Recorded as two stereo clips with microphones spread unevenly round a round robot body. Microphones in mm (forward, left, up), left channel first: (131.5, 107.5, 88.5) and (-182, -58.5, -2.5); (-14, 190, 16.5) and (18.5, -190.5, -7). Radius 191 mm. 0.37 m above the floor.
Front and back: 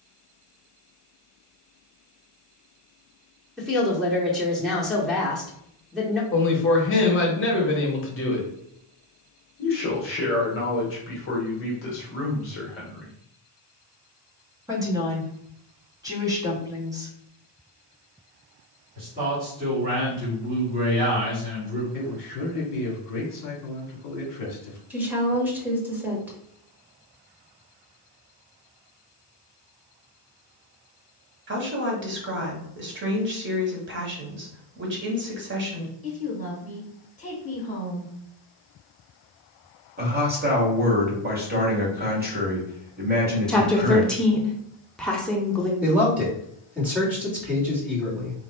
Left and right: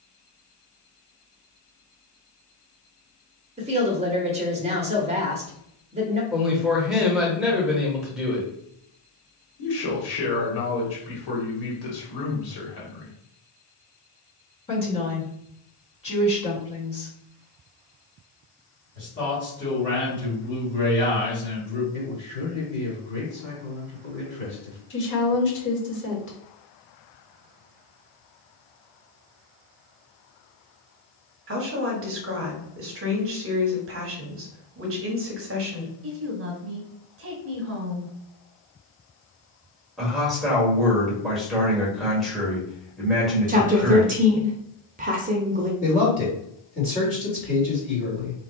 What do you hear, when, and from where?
3.6 s a woman speaking: 105° right, 1.0 m
6.3 s a man speaking: 10° right, 1.0 m
9.6 s a man speaking: 85° left, 1.5 m
14.7 s a woman speaking: 165° left, 1.5 m
18.9 s a man speaking: 165° left, 2 m
21.9 s a man speaking: 50° left, 1.7 m
24.9 s a woman speaking: 145° left, 1.2 m
31.5 s a woman speaking: 125° right, 1.1 m
36.0 s a woman speaking: 50° right, 1.1 m
40.0 s a man speaking: 170° right, 1.6 m
43.5 s a woman speaking: 95° right, 0.9 m
45.8 s a man speaking: 155° left, 1.6 m